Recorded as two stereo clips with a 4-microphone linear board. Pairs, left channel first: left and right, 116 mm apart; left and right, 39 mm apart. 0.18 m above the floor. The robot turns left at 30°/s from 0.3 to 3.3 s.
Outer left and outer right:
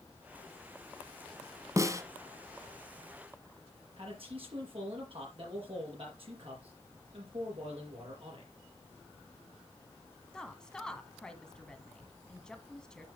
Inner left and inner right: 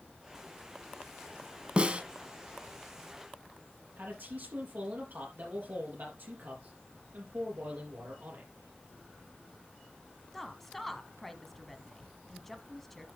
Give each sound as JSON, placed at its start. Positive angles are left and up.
{"t": 1.8, "sound": "a snare drum", "side_deg": -30, "distance_m": 1.2}
{"t": 4.0, "sound": "a man speaking", "side_deg": -55, "distance_m": 4.5}
{"t": 10.3, "sound": "a woman speaking", "side_deg": 5, "distance_m": 1.2}